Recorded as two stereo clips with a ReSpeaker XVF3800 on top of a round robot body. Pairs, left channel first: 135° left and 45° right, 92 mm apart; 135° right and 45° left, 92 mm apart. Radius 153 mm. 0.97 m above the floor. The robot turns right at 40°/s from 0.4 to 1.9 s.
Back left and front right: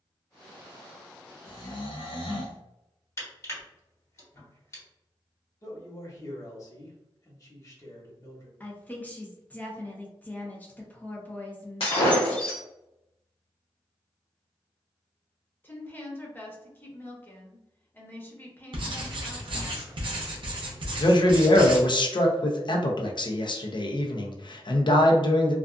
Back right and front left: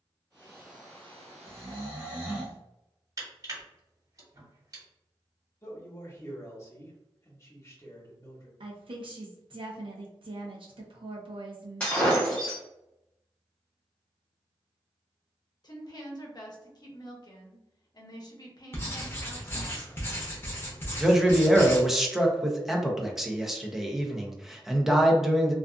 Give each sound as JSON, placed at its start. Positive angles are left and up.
{"t": 1.4, "sound": "snoring", "azimuth_deg": 95, "distance_m": 0.7}
{"t": 3.2, "sound": "crushing", "azimuth_deg": 85, "distance_m": 1.7}
{"t": 5.6, "sound": "a man speaking", "azimuth_deg": 175, "distance_m": 1.2}
{"t": 8.6, "sound": "a woman speaking", "azimuth_deg": 65, "distance_m": 0.8}
{"t": 11.8, "sound": "breaking glass", "azimuth_deg": 150, "distance_m": 0.7}
{"t": 15.6, "sound": "a woman speaking", "azimuth_deg": -160, "distance_m": 0.9}
{"t": 18.7, "sound": "writing", "azimuth_deg": -70, "distance_m": 0.6}
{"t": 21.0, "sound": "a man speaking", "azimuth_deg": 130, "distance_m": 0.7}